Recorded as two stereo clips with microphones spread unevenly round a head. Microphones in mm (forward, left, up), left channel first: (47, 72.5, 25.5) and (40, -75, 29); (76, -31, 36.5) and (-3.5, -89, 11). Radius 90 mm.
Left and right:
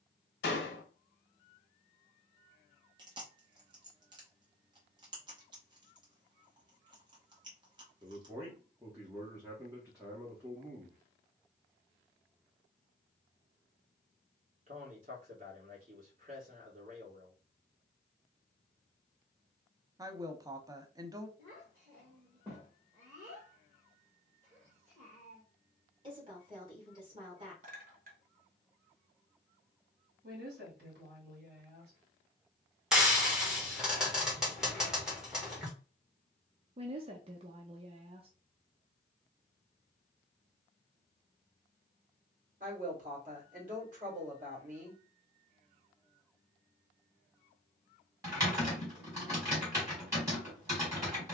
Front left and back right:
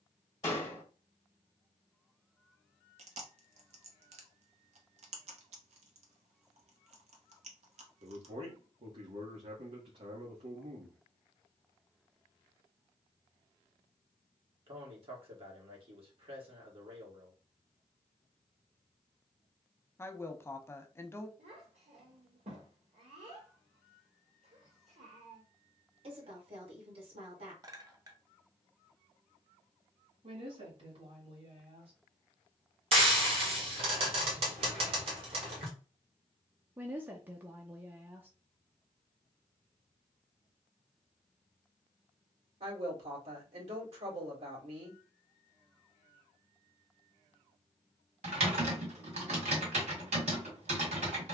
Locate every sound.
0.4 s a door slam: 100° left, 1.0 m
3.0 s chewing: 160° right, 0.8 m
8.0 s a man speaking: 170° right, 0.8 m
14.7 s a man speaking: 140° right, 1.6 m
20.0 s a woman speaking: 25° right, 0.7 m
21.4 s a child speaking: 170° right, 1.1 m
26.0 s a woman speaking: 155° right, 1.4 m
27.6 s a clink: 90° right, 0.8 m
30.2 s a woman speaking: 120° right, 2 m
32.9 s frying: straight behind, 0.9 m
36.8 s a woman speaking: 110° right, 0.6 m
42.6 s a woman speaking: 140° right, 2 m
48.2 s typing on a keyboard: 165° right, 1.7 m